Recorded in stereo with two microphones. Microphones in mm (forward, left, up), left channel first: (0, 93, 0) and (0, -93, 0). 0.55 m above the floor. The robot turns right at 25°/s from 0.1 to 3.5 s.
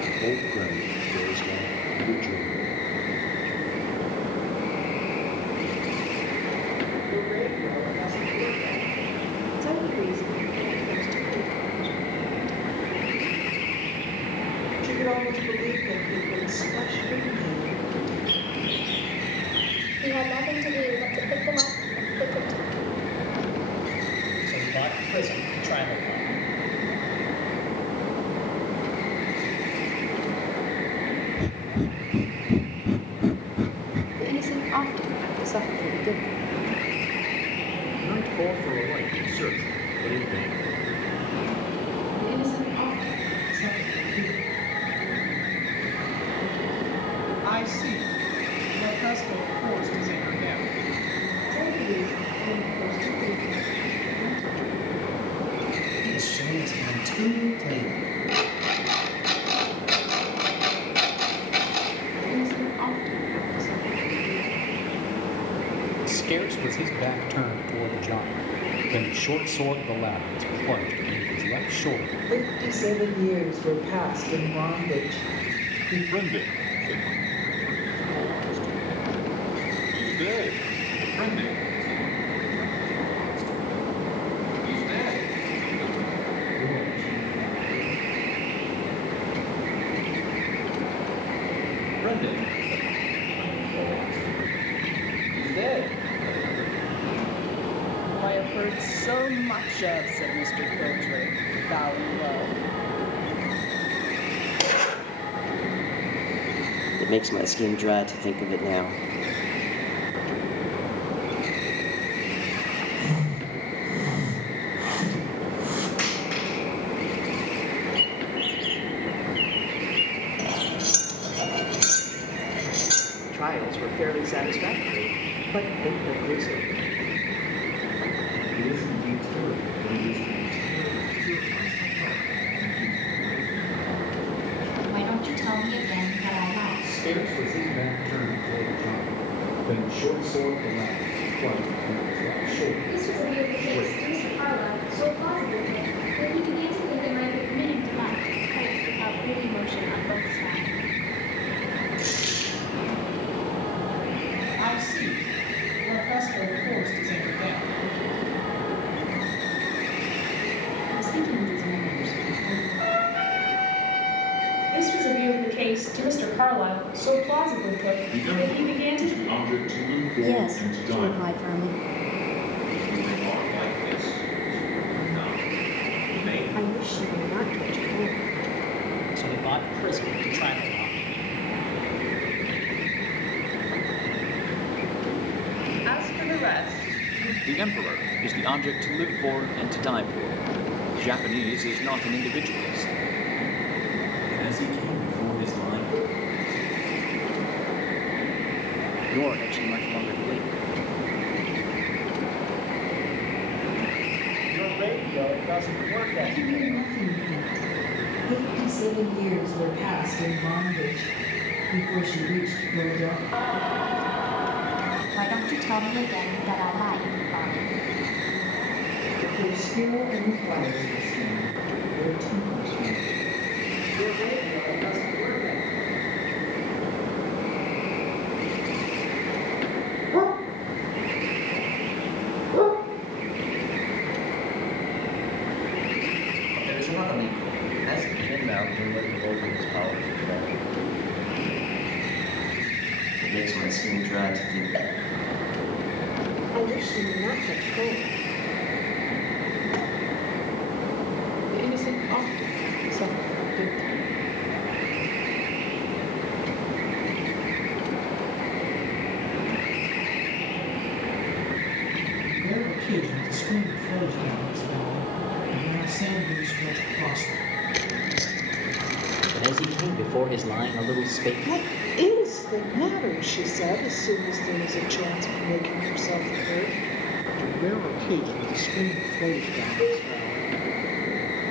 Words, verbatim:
Hold pray, there is life and good joy. The radio has a forecast. Television has a forecast. You could almost believe that he'd been specially made. He had nothing to do but to pick them up and pick it up. So he got in prison for travel law. The innocent often have to suffer for the guilty. The night called for a light in search, but in vain. The innocent often have to suffer for the guilty. I see. Your husband forced is in her hair. The show has had two players. The innocent often have to suffer for the guilty. Scarce was his back turned toward the giant, than the short sword of the latter was plunged beneath his left shoulder. Fifty-seven years were passed in bondage. Befriending, said my memory, turning its dull eyes to me. He's dead. Befriending, said my memory, turning its dull eyes to me. He's dead. Dum-dum-dum. Lord, G. Alfred. Befriending, said my memory, turning its dull eyes to me. He's dead. Dum-dum-dum. Whom I have heard so much of, said Mister Pilcher, bowing low. It makes my skin dry to think of it now. Trials were fairly satisfactory, but inconclusive. It is indeed terrible, but it is when terror purifies the heart and gives the life and power of temptation. Why don't you tell me again that I laughed? Scarce was his back turned toward the giant, than the short sword of the latter was plunged beneath his left shoulder. This was a weird case to Mister Carlyle, so plausibly put, that he began to think it might be bleeding to death. The pipes without any motion on both sides. I see. Your Cresco Forst is in her gown. I was thinking of these matters when the phone call. This was a view of the case to Mister Carlyle, so plausibly put, that he began to... the object to move forward yes, and to die. Yes, she replied firmly. You went on like this, so will you not? The maid... I wish she would not catch cold. So he bought prison to travel law. As for the rest... The emperor is the object to live for and to die for. The Japanese is not an individualist. But as he came before his line... Nor had she much longer to wait. Your radio doesn't work anymore. I can hear nothing, Pete. Fifty-seven years were passed in bondage before she reached Philadelphia. Why don't you tell me again that I lied, Carmen? If their skill and requires listening, their tempers won't. Your radio doesn't work anymore. But there is another man calling. Has even now Gimlet devoted his powers to character? It makes my skin dry to think. I wish she would not catch cold. The innocent often have to suffer for the guilty. On rare occasions, a stream flows down this valley, and now sand dunes stretch across them. But as he came before his line, a little spake. What is the matter? She said, as soon as there was a chance of making herself heard. On rare occasions, a stream flows down this valley.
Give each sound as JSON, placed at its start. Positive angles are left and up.
{"t": 0.2, "sound": "a man speaking", "azimuth_deg": 45, "distance_m": 1.1}
{"t": 7.0, "sound": "a man speaking", "side_deg": -65, "distance_m": 9.0}
{"t": 9.6, "sound": "a woman speaking", "side_deg": -40, "distance_m": 1.4}
{"t": 14.8, "sound": "a woman speaking", "side_deg": -20, "distance_m": 1.7}
{"t": 18.3, "sound": "a bird", "side_deg": -20, "distance_m": 4.0}
{"t": 20.0, "sound": "a woman speaking", "side_deg": -25, "distance_m": 1.5}
{"t": 21.6, "sound": "a rattle", "side_deg": 25, "distance_m": 1.2}
{"t": 24.5, "sound": "a man speaking", "side_deg": 45, "distance_m": 2.5}
{"t": 31.4, "sound": "breathing", "side_deg": 0, "distance_m": 0.6}
{"t": 34.1, "sound": "a woman speaking", "side_deg": -15, "distance_m": 1.4}
{"t": 38.0, "sound": "a man speaking", "side_deg": 10, "distance_m": 1.9}
{"t": 42.2, "sound": "a woman speaking", "side_deg": -55, "distance_m": 5.5}
{"t": 47.4, "sound": "a woman speaking", "side_deg": -75, "distance_m": 2.5}
{"t": 51.5, "sound": "a woman speaking", "side_deg": -45, "distance_m": 8.5}
{"t": 56.0, "sound": "a man speaking", "side_deg": 50, "distance_m": 2.5}
{"t": 58.3, "sound": "an alarm clock", "side_deg": -60, "distance_m": 2.5}
{"t": 62.1, "sound": "a woman speaking", "side_deg": -65, "distance_m": 2.5}
{"t": 66.1, "sound": "a man speaking", "side_deg": 40, "distance_m": 1.0}
{"t": 72.3, "sound": "a woman speaking", "side_deg": -30, "distance_m": 1.7}
{"t": 76.1, "sound": "a man speaking", "side_deg": -35, "distance_m": 0.8}
{"t": 81.2, "sound": "a man speaking", "side_deg": -70, "distance_m": 3.0}
{"t": 86.6, "sound": "a man speaking", "side_deg": -40, "distance_m": 4.0}
{"t": 92.0, "sound": "a man speaking", "side_deg": -50, "distance_m": 1.8}
{"t": 98.1, "sound": "a woman speaking", "side_deg": 30, "distance_m": 0.7}
{"t": 104.6, "sound": "a zipper", "side_deg": 40, "distance_m": 1.5}
{"t": 107.0, "sound": "a man speaking", "side_deg": 30, "distance_m": 0.8}
{"t": 113.0, "sound": "a whoosh", "side_deg": -10, "distance_m": 2.5}
{"t": 116.0, "sound": "a dropped coin", "side_deg": 5, "distance_m": 8.5}
{"t": 118.0, "sound": "a bird", "side_deg": 30, "distance_m": 1.0}
{"t": 120.4, "sound": "cutlery clinking", "side_deg": -30, "distance_m": 1.9}
{"t": 123.2, "sound": "a man speaking", "side_deg": -5, "distance_m": 1.7}
{"t": 128.6, "sound": "a man speaking", "side_deg": -30, "distance_m": 6.0}
{"t": 134.9, "sound": "a woman speaking", "side_deg": -40, "distance_m": 4.0}
{"t": 136.8, "sound": "a man speaking", "side_deg": 30, "distance_m": 2.5}
{"t": 142.9, "sound": "a woman speaking", "side_deg": -75, "distance_m": 5.5}
{"t": 147.5, "sound": "a woman speaking", "side_deg": 25, "distance_m": 1.9}
{"t": 152.0, "sound": "a dropped coin", "side_deg": -10, "distance_m": 2.5}
{"t": 154.6, "sound": "a woman speaking", "side_deg": -50, "distance_m": 4.0}
{"t": 160.9, "sound": "a woman speaking", "side_deg": 35, "distance_m": 3.5}
{"t": 162.8, "sound": "a trumpet", "side_deg": -35, "distance_m": 4.0}
{"t": 164.7, "sound": "a woman speaking", "side_deg": -45, "distance_m": 4.0}
{"t": 168.1, "sound": "a man speaking", "side_deg": -65, "distance_m": 6.5}
{"t": 170.2, "sound": "a woman speaking", "side_deg": -15, "distance_m": 0.8}
{"t": 172.9, "sound": "a man speaking", "side_deg": -80, "distance_m": 7.0}
{"t": 176.6, "sound": "a woman speaking", "side_deg": 5, "distance_m": 2.0}
{"t": 179.2, "sound": "a man speaking", "side_deg": 45, "distance_m": 1.6}
{"t": 185.8, "sound": "a woman speaking", "side_deg": 60, "distance_m": 1.9}
{"t": 187.4, "sound": "a man speaking", "side_deg": -5, "distance_m": 0.7}
{"t": 194.3, "sound": "a man speaking", "side_deg": 15, "distance_m": 4.0}
{"t": 195.9, "sound": "a cowbell", "side_deg": -60, "distance_m": 5.0}
{"t": 199.1, "sound": "a man speaking", "side_deg": -5, "distance_m": 0.7}
{"t": 204.5, "sound": "a man speaking", "side_deg": -40, "distance_m": 2.5}
{"t": 206.2, "sound": "a woman speaking", "side_deg": 50, "distance_m": 6.0}
{"t": 208.3, "sound": "a woman speaking", "side_deg": -25, "distance_m": 5.0}
{"t": 213.3, "sound": "singing", "side_deg": 5, "distance_m": 0.8}
{"t": 215.2, "sound": "a woman speaking", "side_deg": 20, "distance_m": 3.0}
{"t": 219.2, "sound": "a woman speaking", "side_deg": -85, "distance_m": 8.5}
{"t": 223.9, "sound": "a man speaking", "side_deg": -5, "distance_m": 6.5}
{"t": 230.1, "sound": "a dog barking", "side_deg": -25, "distance_m": 3.0}
{"t": 236.6, "sound": "a man speaking", "side_deg": -55, "distance_m": 4.0}
{"t": 238.2, "sound": "a man speaking", "side_deg": -60, "distance_m": 2.0}
{"t": 243.2, "sound": "a man speaking", "side_deg": 5, "distance_m": 4.0}
{"t": 244.7, "sound": "a pop", "side_deg": -60, "distance_m": 9.5}
{"t": 246.5, "sound": "a woman speaking", "side_deg": -5, "distance_m": 1.9}
{"t": 249.7, "sound": "tapping", "side_deg": -50, "distance_m": 2.5}
{"t": 251.5, "sound": "a woman speaking", "side_deg": -60, "distance_m": 1.9}
{"t": 262.3, "sound": "a man speaking", "side_deg": -40, "distance_m": 4.0}
{"t": 267.7, "sound": "tearing paper", "side_deg": 65, "distance_m": 1.0}
{"t": 269.3, "sound": "a man speaking", "side_deg": -25, "distance_m": 1.4}
{"t": 271.4, "sound": "a woman speaking", "side_deg": 35, "distance_m": 1.3}
{"t": 277.4, "sound": "a man speaking", "side_deg": 25, "distance_m": 0.8}
{"t": 279.8, "sound": "a cowbell", "side_deg": -10, "distance_m": 5.0}